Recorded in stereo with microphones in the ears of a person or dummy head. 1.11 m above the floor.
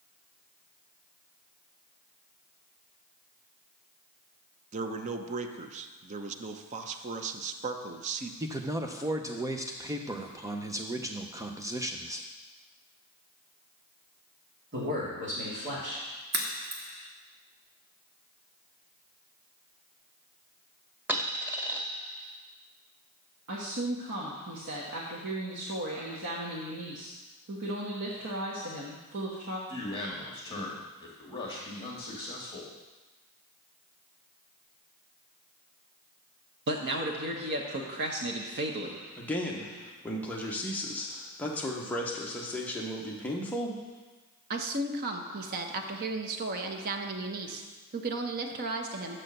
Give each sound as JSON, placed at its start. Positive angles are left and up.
{"t": 4.7, "sound": "a man speaking", "side_deg": -35, "distance_m": 0.7}
{"t": 8.4, "sound": "a man speaking", "side_deg": -15, "distance_m": 0.5}
{"t": 14.7, "sound": "a man speaking", "side_deg": -55, "distance_m": 3.0}
{"t": 16.3, "sound": "a crack", "side_deg": -55, "distance_m": 1.3}
{"t": 21.1, "sound": "a dropped coin", "side_deg": -10, "distance_m": 1.4}
{"t": 23.5, "sound": "a woman speaking", "side_deg": -65, "distance_m": 1.2}
{"t": 29.7, "sound": "a man speaking", "side_deg": 20, "distance_m": 1.8}
{"t": 36.7, "sound": "a man speaking", "side_deg": -60, "distance_m": 0.9}
{"t": 39.2, "sound": "a man speaking", "side_deg": 5, "distance_m": 0.9}
{"t": 44.5, "sound": "a woman speaking", "side_deg": -50, "distance_m": 1.0}